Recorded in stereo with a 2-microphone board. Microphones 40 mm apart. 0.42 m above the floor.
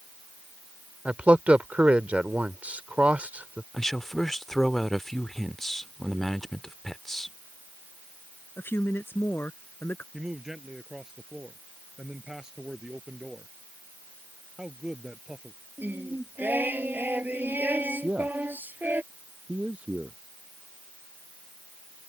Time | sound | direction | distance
1.1 | a man speaking | 35° right (ahead or behind) | ?
3.7 | a man speaking | 10° left (ahead or behind) | ?
8.6 | a woman speaking | 70° left (ahead or behind) | ?
10.1 | a man speaking | 15° right (ahead or behind) | ?
15.8 | singing | 55° right (ahead or behind) | ?
18.0 | a man speaking | 30° right (ahead or behind) | ?